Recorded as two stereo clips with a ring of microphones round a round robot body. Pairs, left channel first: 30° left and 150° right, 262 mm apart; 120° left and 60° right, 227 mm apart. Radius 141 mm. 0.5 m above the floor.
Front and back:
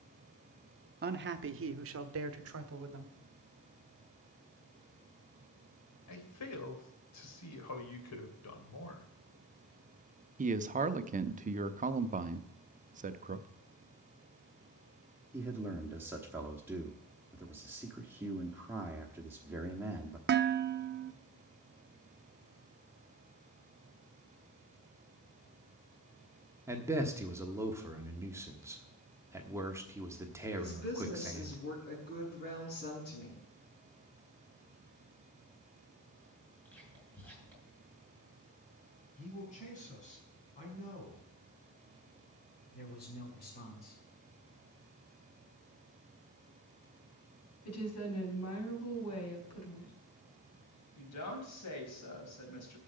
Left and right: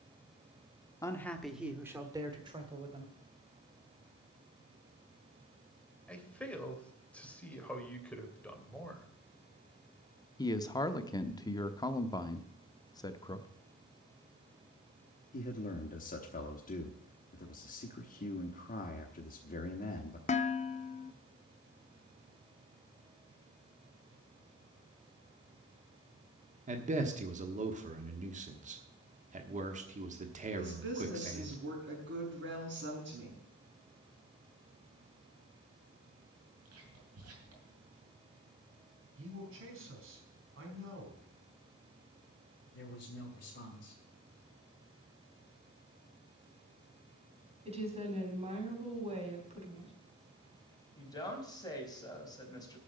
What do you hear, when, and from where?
1.0 s a man speaking: 175° right, 0.9 m; by 3.1 s 120° right, 1.8 m
6.1 s a man speaking: 35° left, 2.5 m
10.4 s a man speaking: straight behind, 0.7 m
15.3 s a man speaking: 135° left, 1.2 m
20.3 s dishes clattering: 170° left, 0.5 m
26.7 s a man speaking: 80° right, 1.3 m
30.6 s a woman speaking: 30° right, 5.5 m
36.6 s whispering: 55° right, 5.5 m
39.2 s a man speaking: 35° right, 4.5 m
42.7 s a man speaking: 80° left, 2.5 m
47.6 s a woman speaking: 5° left, 4.5 m
51.0 s a woman speaking: 50° left, 4 m